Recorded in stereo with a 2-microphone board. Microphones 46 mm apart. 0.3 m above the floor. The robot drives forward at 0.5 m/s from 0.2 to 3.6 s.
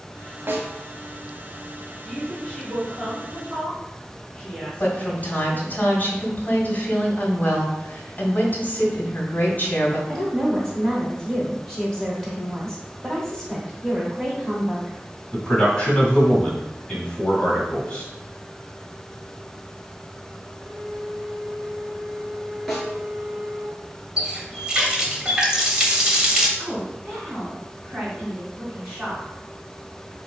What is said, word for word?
Do you think she will come to the talk? She asked. But from time to time she complained of feeling unwell and went to sit in her great chair. But I don't know what's the matter with you, she observed to him once, but I suspect you're a great humbug. The production of The Woman in four articles. Oh, Val, cried Edith, looking shocked.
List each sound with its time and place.
0.5 s a snare drum: 55° right (ahead or behind), 0.7 m; by 0.7 s 60° right (ahead or behind), 0.6 m
2.0 s a woman speaking: 15° left (ahead or behind), 1.9 m; by 5.7 s 10° left (ahead or behind), 2.5 m
4.8 s a woman speaking: 40° left (ahead or behind), 1.7 m
10.1 s a woman speaking: 5° left (ahead or behind), 1.0 m
15.3 s a man speaking: 15° left (ahead or behind), 1.6 m
20.6 s a flute: 45° right (ahead or behind), 0.7 m
22.7 s a snare drum: 5° left (ahead or behind), 1.0 m
24.2 s a running tap: 20° right (ahead or behind), 0.7 m
26.6 s a woman speaking: 10° right (ahead or behind), 1.9 m